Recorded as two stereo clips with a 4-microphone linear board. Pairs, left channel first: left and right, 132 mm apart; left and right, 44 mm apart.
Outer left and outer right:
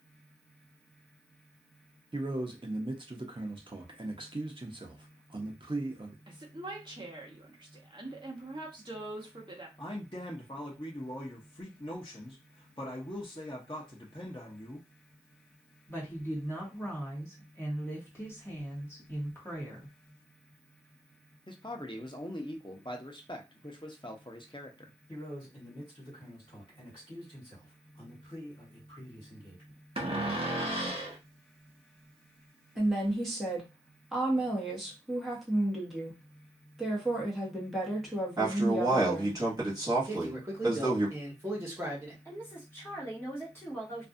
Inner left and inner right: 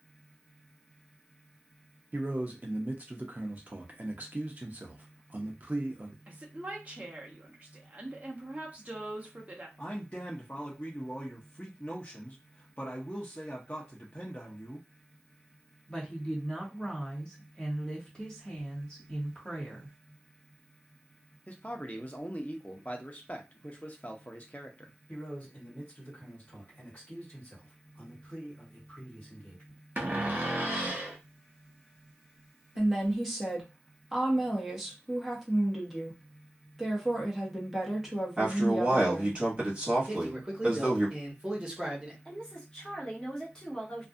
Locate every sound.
2.1 s a man speaking: 40° right (ahead or behind), 0.6 m
6.3 s a woman speaking: 40° right (ahead or behind), 0.9 m
9.8 s a man speaking: 40° left (ahead or behind), 0.6 m
15.9 s a woman speaking: 20° left (ahead or behind), 1.1 m
21.5 s a man speaking: 35° left (ahead or behind), 0.6 m
25.1 s a man speaking: 35° left (ahead or behind), 1.9 m
30.0 s a cupboard door: 45° right (ahead or behind), 0.6 m
32.8 s a woman speaking: centre (ahead or behind), 1.0 m
38.4 s a man speaking: 30° right (ahead or behind), 1.4 m
40.1 s a man speaking: 20° right (ahead or behind), 1.2 m
42.2 s a woman speaking: 15° left (ahead or behind), 1.4 m